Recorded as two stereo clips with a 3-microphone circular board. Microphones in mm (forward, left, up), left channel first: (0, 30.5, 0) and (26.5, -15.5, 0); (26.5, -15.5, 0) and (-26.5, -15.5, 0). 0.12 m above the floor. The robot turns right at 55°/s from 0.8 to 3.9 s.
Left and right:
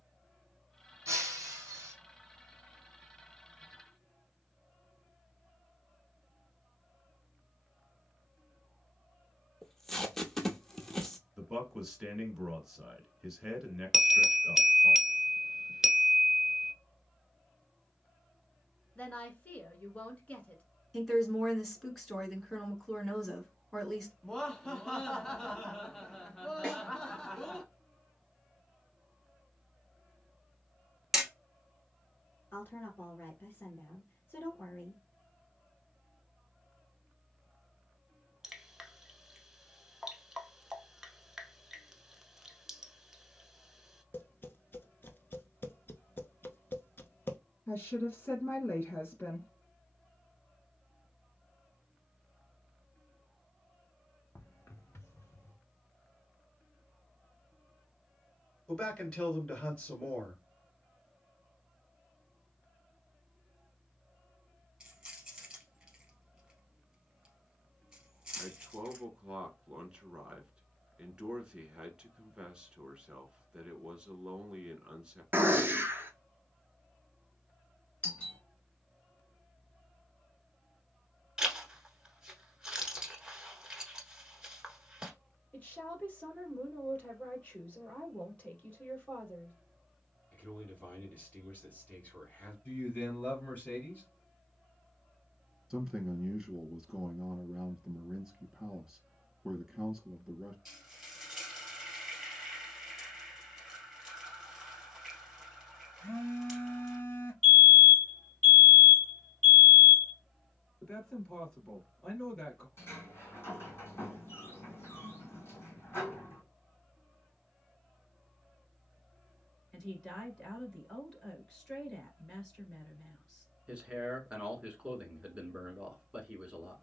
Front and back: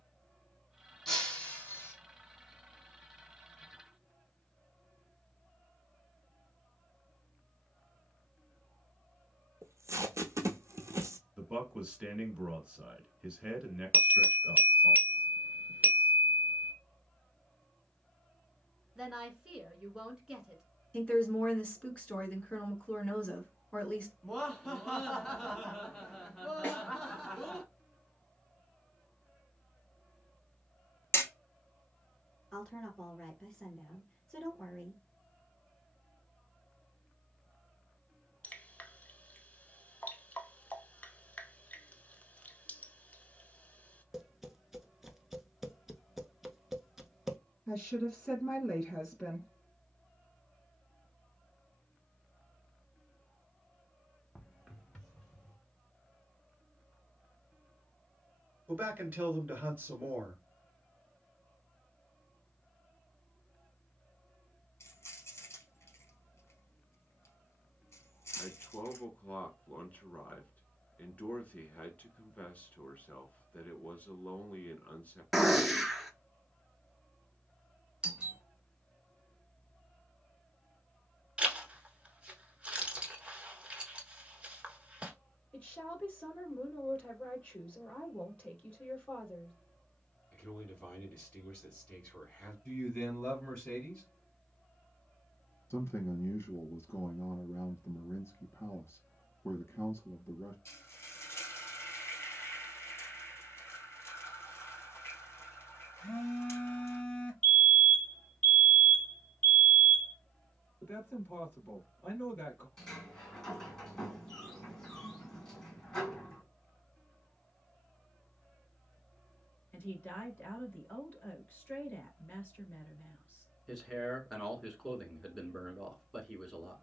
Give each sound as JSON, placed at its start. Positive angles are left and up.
{"t": 1.1, "sound": "breaking glass", "azimuth_deg": -90, "distance_m": 2.5}
{"t": 9.6, "sound": "tape being pulled", "azimuth_deg": -160, "distance_m": 0.7}
{"t": 11.4, "sound": "a man speaking", "azimuth_deg": -135, "distance_m": 1.3}
{"t": 13.9, "sound": "a bell", "azimuth_deg": -140, "distance_m": 0.9}
{"t": 18.9, "sound": "a woman speaking", "azimuth_deg": 120, "distance_m": 1.4}
{"t": 20.9, "sound": "a woman speaking", "azimuth_deg": 40, "distance_m": 1.5}
{"t": 24.2, "sound": "laughter", "azimuth_deg": 70, "distance_m": 1.3}
{"t": 26.6, "sound": "a snare drum", "azimuth_deg": 50, "distance_m": 2.5}
{"t": 31.1, "sound": "hammering", "azimuth_deg": 20, "distance_m": 1.1}
{"t": 32.5, "sound": "a woman speaking", "azimuth_deg": 70, "distance_m": 2.5}
{"t": 38.4, "sound": "dripping", "azimuth_deg": 10, "distance_m": 0.6}
{"t": 44.1, "sound": "tapping", "azimuth_deg": 95, "distance_m": 0.6}
{"t": 47.7, "sound": "a woman speaking", "azimuth_deg": 80, "distance_m": 2.5}
{"t": 54.4, "sound": "footsteps", "azimuth_deg": 85, "distance_m": 0.9}
{"t": 58.7, "sound": "a man speaking", "azimuth_deg": -175, "distance_m": 1.7}
{"t": 64.8, "sound": "keys jangling", "azimuth_deg": 15, "distance_m": 1.6}
{"t": 68.4, "sound": "a man speaking", "azimuth_deg": -5, "distance_m": 1.1}
{"t": 75.3, "sound": "a gunshot", "azimuth_deg": -95, "distance_m": 0.7}
{"t": 78.0, "sound": "a doorbell", "azimuth_deg": 135, "distance_m": 2.0}
{"t": 81.4, "sound": "a zipper", "azimuth_deg": -130, "distance_m": 1.1}
{"t": 85.5, "sound": "a woman speaking", "azimuth_deg": 60, "distance_m": 2.5}
{"t": 90.3, "sound": "a man speaking", "azimuth_deg": 65, "distance_m": 2.5}
{"t": 92.7, "sound": "a man speaking", "azimuth_deg": 65, "distance_m": 3.0}
{"t": 95.7, "sound": "a man speaking", "azimuth_deg": 25, "distance_m": 2.0}
{"t": 100.7, "sound": "frying", "azimuth_deg": 30, "distance_m": 1.8}
{"t": 106.0, "sound": "a phone buzzing", "azimuth_deg": 70, "distance_m": 1.0}
{"t": 107.4, "sound": "a fire alarm", "azimuth_deg": 65, "distance_m": 2.5}
{"t": 110.8, "sound": "a man speaking", "azimuth_deg": 45, "distance_m": 1.9}
{"t": 112.8, "sound": "a sliding door", "azimuth_deg": 75, "distance_m": 2.0}
{"t": 119.7, "sound": "a woman speaking", "azimuth_deg": 45, "distance_m": 2.0}
{"t": 123.7, "sound": "a man speaking", "azimuth_deg": -80, "distance_m": 1.2}